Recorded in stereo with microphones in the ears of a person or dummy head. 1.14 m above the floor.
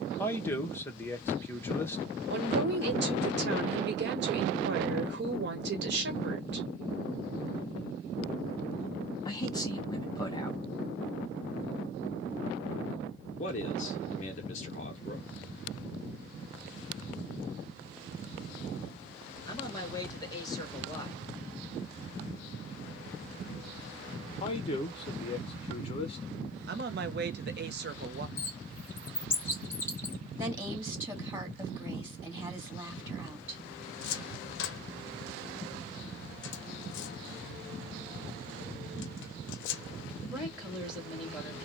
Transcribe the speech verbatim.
"I do," said the ex-pugilist. On going into the town, he began to inquire who wanted a shepherd. I hate seeing women put out. What is? Demanded Mister Hawksbrook. I'm on my way to the A Circle Y. "I do," said the ex-pugilist. I'm on my way to the A Circle Y. Then Ames took heart of grace and had his laughter out. Bright colors of many butterflies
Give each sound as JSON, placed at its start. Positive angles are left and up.
{"t": 0.2, "sound": "a man speaking", "side_deg": 15, "distance_m": 1.2}
{"t": 2.3, "sound": "a woman speaking", "side_deg": -55, "distance_m": 1.4}
{"t": 9.2, "sound": "a man speaking", "side_deg": 20, "distance_m": 1.1}
{"t": 13.4, "sound": "a man speaking", "side_deg": 30, "distance_m": 0.6}
{"t": 19.5, "sound": "a man speaking", "side_deg": 20, "distance_m": 1.6}
{"t": 24.4, "sound": "a man speaking", "side_deg": 30, "distance_m": 0.6}
{"t": 26.7, "sound": "a man speaking", "side_deg": -50, "distance_m": 0.7}
{"t": 28.4, "sound": "a bird", "side_deg": 15, "distance_m": 2.0}
{"t": 30.4, "sound": "a woman speaking", "side_deg": -10, "distance_m": 2.0}
{"t": 34.0, "sound": "a cupboard door", "side_deg": 70, "distance_m": 0.6}
{"t": 40.2, "sound": "a woman speaking", "side_deg": -5, "distance_m": 2.0}